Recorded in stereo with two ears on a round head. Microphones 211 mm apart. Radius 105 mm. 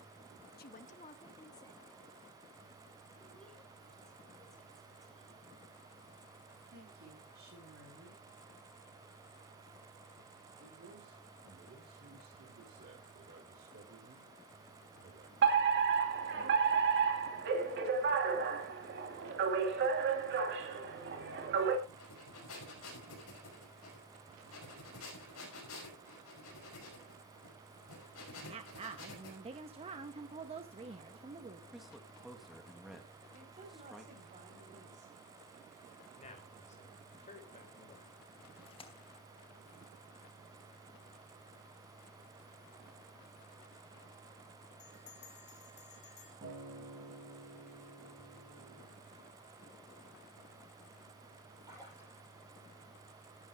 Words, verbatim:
She went to Margaret and said, "Thank you," she murmured. It was a little too stupid set that I discovered it, but I This is a fatherland. Await further instructions. Await. Big and strong can pull those three hairs from the roof. Chris looked closer and read, "Strike." Now, turn it back over.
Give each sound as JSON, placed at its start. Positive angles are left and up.
{"t": 0.6, "sound": "a woman speaking", "side_deg": 40, "distance_m": 0.7}
{"t": 6.7, "sound": "a woman speaking", "side_deg": -45, "distance_m": 10.0}
{"t": 10.6, "sound": "a man speaking", "side_deg": -40, "distance_m": 2.5}
{"t": 15.4, "sound": "a fire alarm", "side_deg": -50, "distance_m": 2.5}
{"t": 21.9, "sound": "breathing", "side_deg": 65, "distance_m": 5.5}
{"t": 28.4, "sound": "a woman speaking", "side_deg": -25, "distance_m": 0.9}
{"t": 31.7, "sound": "a man speaking", "side_deg": 0, "distance_m": 1.2}
{"t": 33.3, "sound": "a woman speaking", "side_deg": -30, "distance_m": 4.5}
{"t": 36.2, "sound": "a man speaking", "side_deg": 30, "distance_m": 4.0}
{"t": 38.7, "sound": "a splash", "side_deg": 25, "distance_m": 1.3}
{"t": 44.8, "sound": "a bell", "side_deg": 30, "distance_m": 2.0}
{"t": 46.4, "sound": "a guitar", "side_deg": -35, "distance_m": 8.5}
{"t": 51.6, "sound": "a splash", "side_deg": -15, "distance_m": 9.0}